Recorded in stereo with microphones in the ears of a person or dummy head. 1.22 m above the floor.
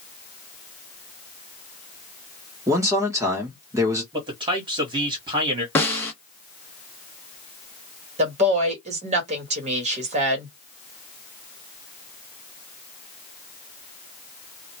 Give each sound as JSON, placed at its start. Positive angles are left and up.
{"t": 2.7, "sound": "a man speaking", "side_deg": -20, "distance_m": 1.0}
{"t": 4.1, "sound": "a man speaking", "side_deg": -25, "distance_m": 1.3}
{"t": 5.8, "sound": "a snare drum", "side_deg": 10, "distance_m": 0.7}
{"t": 8.2, "sound": "a woman speaking", "side_deg": -35, "distance_m": 1.1}